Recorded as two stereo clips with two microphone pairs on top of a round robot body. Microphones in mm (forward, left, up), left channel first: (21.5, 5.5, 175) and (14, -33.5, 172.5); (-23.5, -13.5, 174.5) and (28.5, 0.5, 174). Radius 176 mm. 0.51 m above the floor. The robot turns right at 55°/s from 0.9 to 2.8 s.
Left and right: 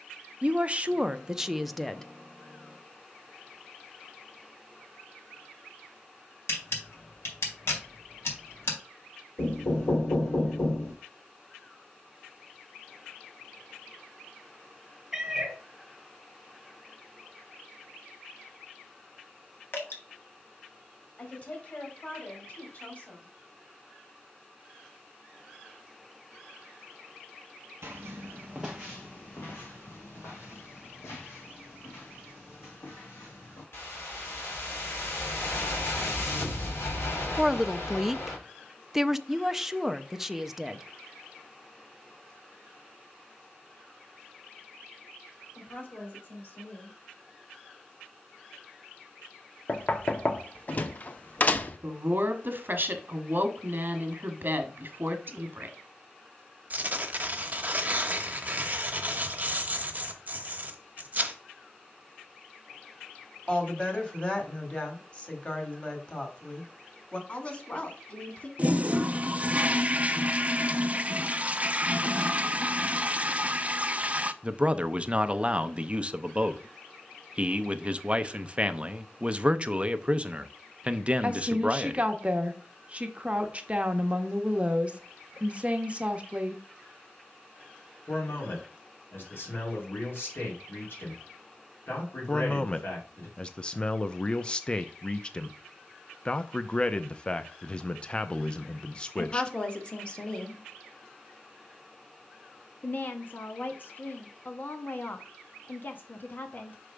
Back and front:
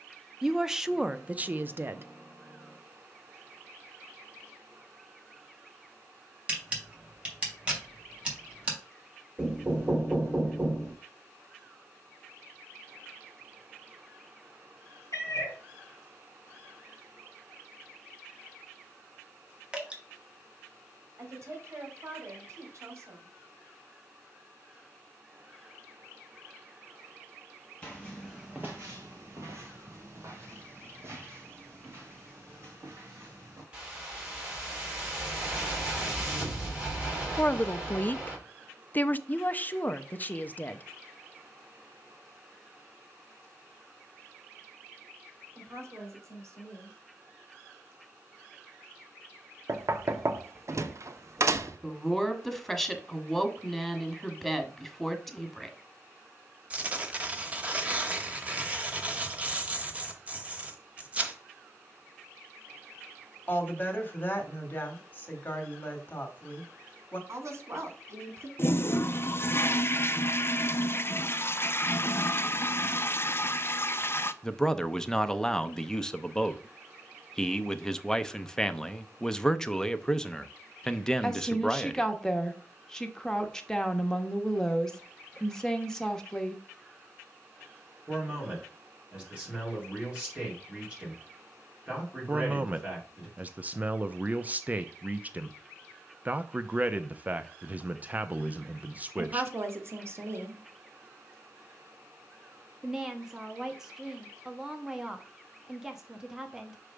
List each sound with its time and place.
0.4 s a woman speaking: 60° right, 0.8 m; by 2.1 s 5° left, 0.8 m
6.5 s a camera shutter: 80° left, 2.5 m
9.4 s knocking: 80° left, 2.5 m
15.1 s a cat meowing: straight behind, 1.5 m
19.7 s dripping: 80° left, 2 m
21.2 s a woman speaking: 35° left, 2.5 m
27.8 s footsteps: 100° right, 0.6 m; by 33.6 s 65° left, 2.5 m
33.7 s a whoosh: 80° left, 3.5 m
37.4 s a woman speaking: 170° right, 0.7 m
39.3 s a woman speaking: 170° right, 0.8 m
45.5 s a woman speaking: 45° left, 2.5 m
49.7 s knocking: 30° left, 0.9 m
51.8 s a woman speaking: 80° right, 1.6 m
56.7 s tearing paper: 50° right, 0.8 m
63.5 s a woman speaking: 140° left, 2.0 m
67.3 s a woman speaking: 20° left, 2.5 m
68.6 s a toilet flushing: 140° right, 0.7 m
74.4 s a man speaking: 95° right, 0.8 m
81.2 s a woman speaking: 95° right, 1.3 m
88.1 s a man speaking: 80° left, 2.5 m
92.3 s a man speaking: 30° left, 0.7 m
99.2 s a woman speaking: 25° left, 1.8 m
102.8 s a woman speaking: 95° left, 1.2 m